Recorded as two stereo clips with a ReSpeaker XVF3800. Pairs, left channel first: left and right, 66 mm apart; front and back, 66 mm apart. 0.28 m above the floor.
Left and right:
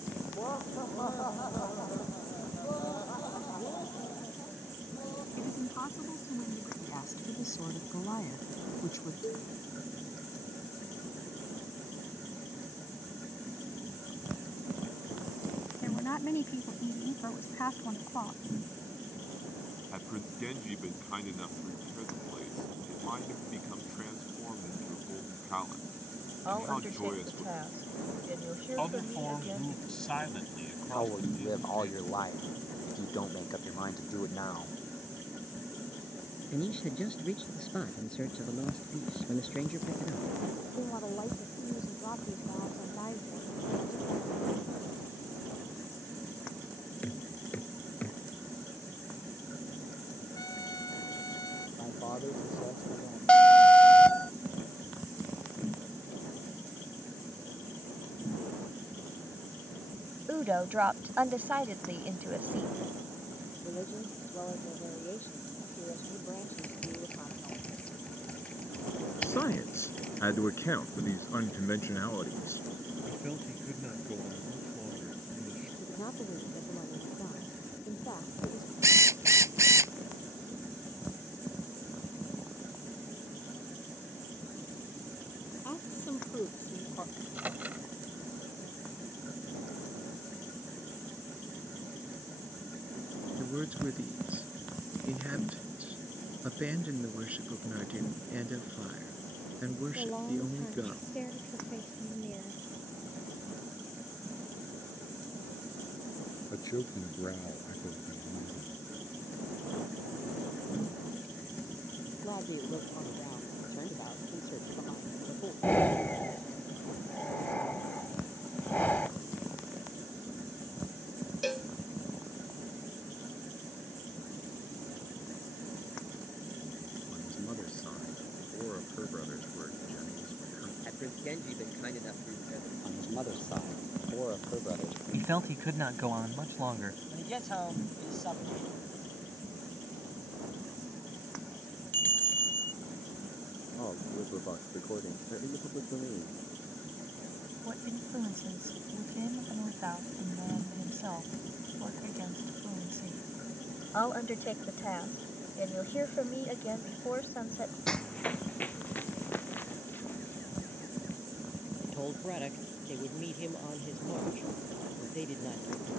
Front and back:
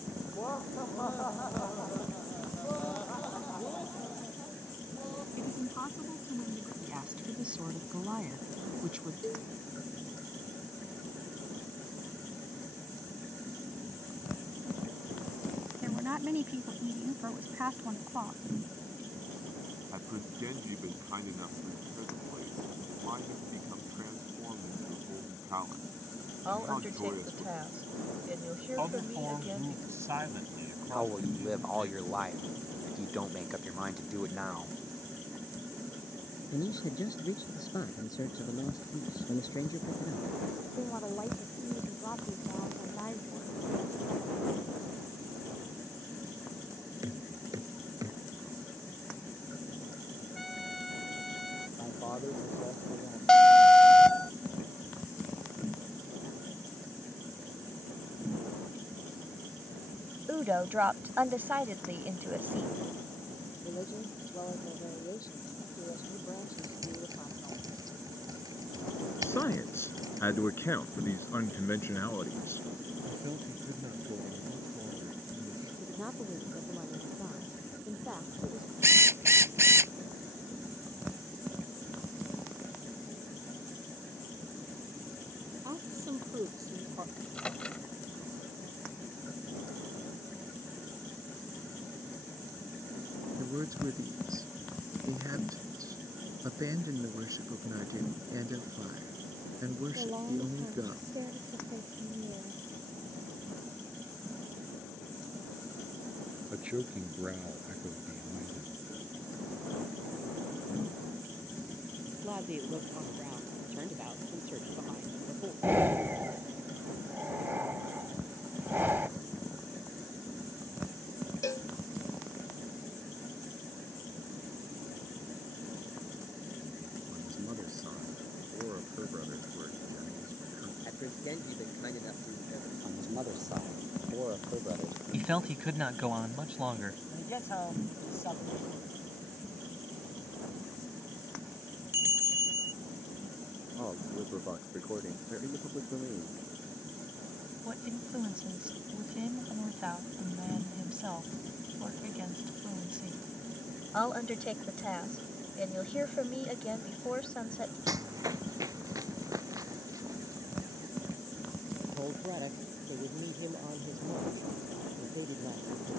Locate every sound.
0.3 s laughter: 55° left; by 5.3 s 85° left
5.4 s a woman speaking: 45° left
6.8 s a woman speaking: 110° left
9.2 s a cowbell: 80° left
15.8 s a woman speaking: 130° left
19.9 s a man speaking: straight behind
26.4 s a woman speaking: 125° right
28.8 s a man speaking: 165° left
30.9 s a man speaking: 95° left
36.5 s a man speaking: 15° left
40.8 s a woman speaking: 60° left
47.0 s knocking: 155° left
50.4 s a trumpet: 90° left
51.8 s a man speaking: 60° left
53.3 s an alarm: 55° left
60.3 s a woman speaking: 135° right
63.6 s a woman speaking: 30° left
66.6 s typing on a keyboard: 165° left
69.2 s a man speaking: 45° left
73.1 s a man speaking: 170° right
75.8 s a woman speaking: 100° left
78.8 s a drill: 130° right
85.6 s a woman speaking: 150° left
87.2 s a microwave: 55° right
93.4 s a man speaking: 155° right
100.0 s a woman speaking: 170° left
106.5 s a man speaking: 110° left
112.2 s a woman speaking: 115° left
115.6 s breathing: 140° left
121.4 s a cowbell: straight ahead
127.1 s a man speaking: 165° left
130.8 s a man speaking: 25° left
132.8 s a man speaking: 165° left
135.1 s a man speaking: 115° right
137.1 s a man speaking: 10° left
141.9 s a bell: 140° left
143.8 s a man speaking: 90° left
147.7 s a woman speaking: 115° right
153.9 s a woman speaking: 65° left
157.9 s running footsteps: 170° left; by 161.2 s 150° left
161.8 s a man speaking: 165° left